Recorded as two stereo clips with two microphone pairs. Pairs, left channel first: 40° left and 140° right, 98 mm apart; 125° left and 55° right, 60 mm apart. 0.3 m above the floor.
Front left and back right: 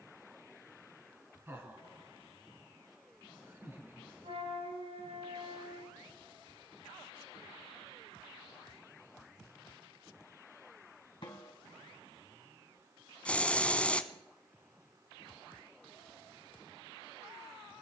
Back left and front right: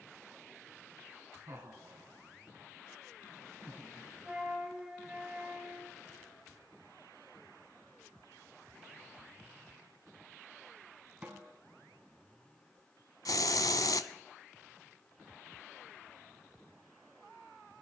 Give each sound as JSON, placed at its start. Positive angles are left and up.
{"t": 1.5, "sound": "laughter", "azimuth_deg": -80, "distance_m": 3.0}
{"t": 4.2, "sound": "a flute", "azimuth_deg": -130, "distance_m": 1.8}
{"t": 11.2, "sound": "a snare drum", "azimuth_deg": 10, "distance_m": 2.5}
{"t": 13.2, "sound": "a hiss", "azimuth_deg": 115, "distance_m": 0.6}